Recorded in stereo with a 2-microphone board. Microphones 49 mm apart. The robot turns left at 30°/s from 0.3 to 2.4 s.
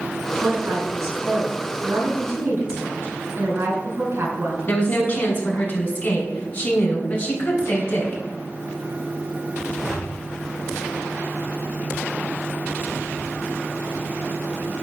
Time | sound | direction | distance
0.4 | a woman speaking | 60° right | 3 m
4.7 | a woman speaking | 45° left (ahead or behind) | 3.5 m
9.8 | a whoosh | 10° right (ahead or behind) | 4.5 m